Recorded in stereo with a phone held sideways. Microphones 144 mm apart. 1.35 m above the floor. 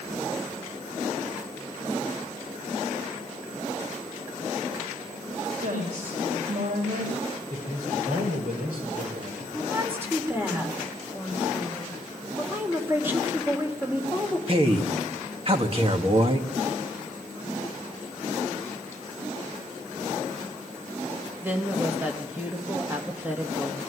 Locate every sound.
5.6 s a woman speaking: 70° right (ahead or behind), 6 m
7.5 s a man speaking: 85° right, 6.5 m
9.5 s a woman speaking: 15° right (ahead or behind), 3.5 m
14.5 s a man speaking: 40° right (ahead or behind), 2 m
21.4 s a woman speaking: 15° right (ahead or behind), 2.5 m